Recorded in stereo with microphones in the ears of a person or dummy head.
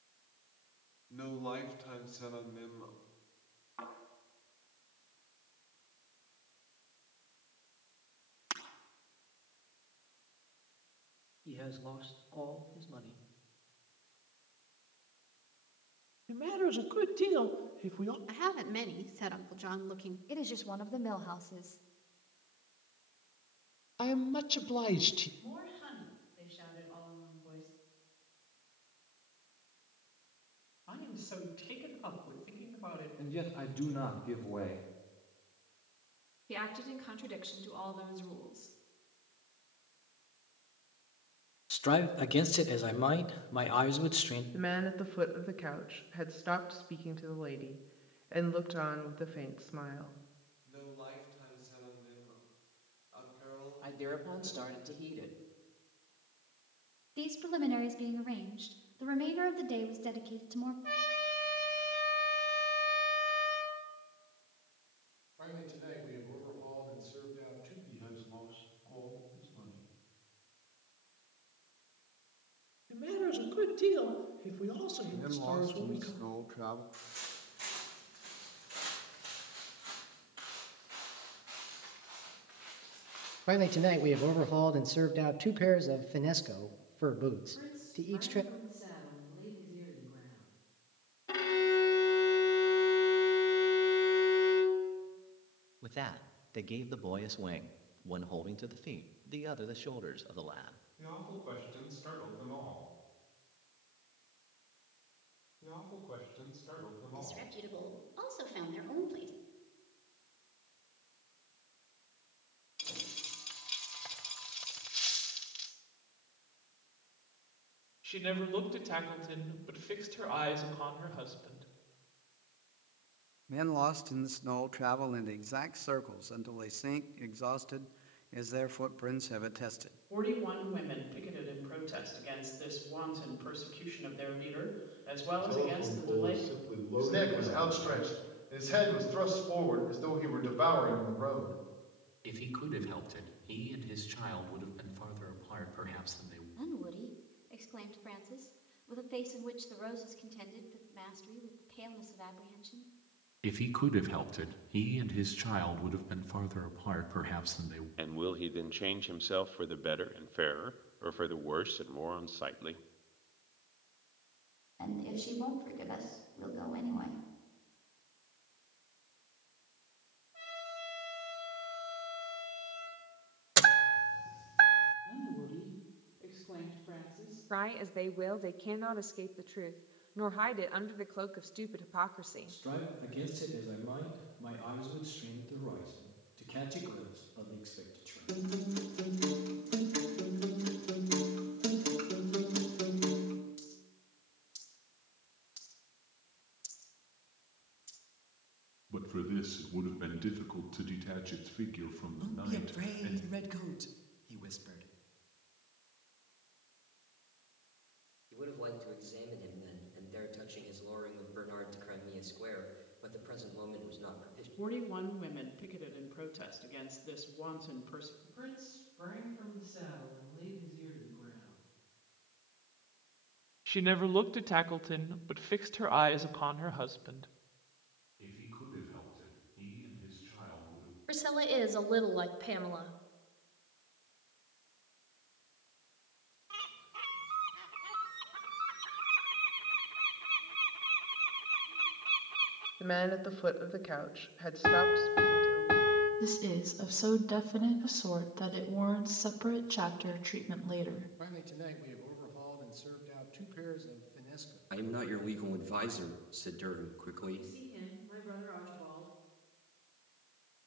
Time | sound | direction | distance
1.1 | a man speaking | 5° left (ahead or behind) | 2.5 m
3.8 | a thud | 15° right (ahead or behind) | 6.5 m
8.5 | crushing | 80° right | 1.6 m
11.4 | a man speaking | 10° right (ahead or behind) | 2.5 m
16.3 | a man speaking | 50° right (ahead or behind) | 1.3 m
18.3 | a woman speaking | 55° right (ahead or behind) | 1.2 m
20.3 | a woman speaking | 15° left (ahead or behind) | 0.8 m
24.0 | a woman speaking | 25° left (ahead or behind) | 0.8 m
25.4 | a woman speaking | centre (ahead or behind) | 9.5 m
30.9 | a woman speaking | 20° left (ahead or behind) | 4 m
33.2 | a man speaking | 10° left (ahead or behind) | 1.6 m
36.5 | a woman speaking | 5° right (ahead or behind) | 2 m
41.7 | a man speaking | 35° left (ahead or behind) | 0.9 m
44.5 | a woman speaking | 5° right (ahead or behind) | 0.9 m
50.6 | a man speaking | 30° right (ahead or behind) | 9 m
53.8 | a woman speaking | 25° right (ahead or behind) | 3 m
57.2 | a woman speaking | 35° right (ahead or behind) | 2.5 m
60.8 | a trumpet | 60° right (ahead or behind) | 5 m
65.4 | a man speaking | 65° right (ahead or behind) | 7.5 m
67.8 | a man speaking | 15° left (ahead or behind) | 10 m
72.9 | a man speaking | 85° right | 4 m
75.1 | a man speaking | 60° right (ahead or behind) | 0.9 m
76.9 | footsteps | 60° right (ahead or behind) | 5.5 m
83.5 | a man speaking | 55° right (ahead or behind) | 0.7 m
87.4 | a woman speaking | 20° right (ahead or behind) | 4.5 m
91.3 | a violin | 25° left (ahead or behind) | 1.2 m
95.8 | a man speaking | 40° right (ahead or behind) | 0.7 m
101.0 | a man speaking | 25° right (ahead or behind) | 7 m
105.6 | a man speaking | 30° left (ahead or behind) | 6.5 m
107.2 | a woman speaking | 50° right (ahead or behind) | 4.5 m
112.8 | a dropped coin | 10° left (ahead or behind) | 1.3 m
118.0 | a woman speaking | 40° right (ahead or behind) | 4 m
123.5 | a man speaking | 50° right (ahead or behind) | 0.5 m
130.1 | a woman speaking | 10° right (ahead or behind) | 7.5 m
135.3 | a man speaking | 55° right (ahead or behind) | 5.5 m
137.0 | a man speaking | 10° right (ahead or behind) | 6 m
142.2 | a man speaking | 80° right | 3.5 m
146.6 | a woman speaking | centre (ahead or behind) | 2.5 m
153.4 | a man speaking | 70° right (ahead or behind) | 1.0 m
158.0 | a man speaking | 10° right (ahead or behind) | 0.5 m
164.8 | a woman speaking | 20° left (ahead or behind) | 5 m
170.3 | a trumpet | 45° right (ahead or behind) | 8.5 m
173.6 | a chime | 70° right (ahead or behind) | 1.1 m
175.1 | a woman speaking | centre (ahead or behind) | 4 m
177.5 | a woman speaking | 25° right (ahead or behind) | 0.7 m
182.5 | a man speaking | 70° right (ahead or behind) | 3 m
188.3 | a guitar | 40° right (ahead or behind) | 2.5 m
193.6 | a dropped coin | 15° right (ahead or behind) | 2.5 m
198.9 | a man speaking | 90° right | 1.6 m
202.2 | a man speaking | 80° right | 2.5 m
208.3 | a man speaking | 65° right (ahead or behind) | 4 m
214.6 | a woman speaking | 35° left (ahead or behind) | 2.5 m
218.2 | a woman speaking | 25° right (ahead or behind) | 8 m
223.7 | a woman speaking | 20° right (ahead or behind) | 0.5 m
228.2 | a man speaking | 35° right (ahead or behind) | 5 m
231.1 | a woman speaking | 65° right (ahead or behind) | 1.9 m
236.5 | a bird | 30° right (ahead or behind) | 1.4 m
242.8 | a woman speaking | centre (ahead or behind) | 1.3 m
244.6 | a piano | 5° right (ahead or behind) | 1.3 m
246.2 | a woman speaking | 25° right (ahead or behind) | 1.8 m
251.2 | a man speaking | 60° right (ahead or behind) | 3 m
254.7 | a man speaking | 75° right (ahead or behind) | 2.5 m
257.4 | a woman speaking | 50° right (ahead or behind) | 4 m